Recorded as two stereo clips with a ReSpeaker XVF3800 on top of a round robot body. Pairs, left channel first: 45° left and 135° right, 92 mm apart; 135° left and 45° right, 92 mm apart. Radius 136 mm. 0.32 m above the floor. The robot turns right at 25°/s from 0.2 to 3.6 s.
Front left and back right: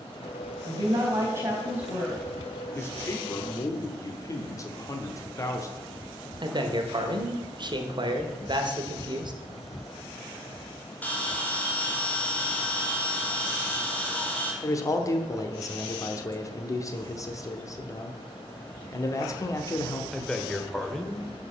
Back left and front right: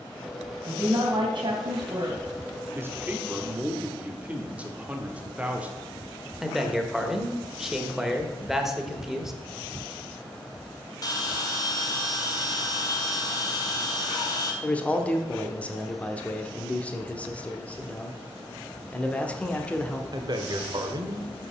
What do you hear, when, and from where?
0.6 s a woman speaking: 95° right, 3 m; by 2.2 s 55° right, 3 m
2.8 s a man speaking: straight ahead, 1.1 m; by 5.8 s 20° left, 1.1 m
6.4 s a man speaking: 130° right, 1.3 m
11.0 s a bell: 110° left, 2.0 m
14.6 s a man speaking: 65° left, 1.1 m
20.1 s a man speaking: 40° right, 1.4 m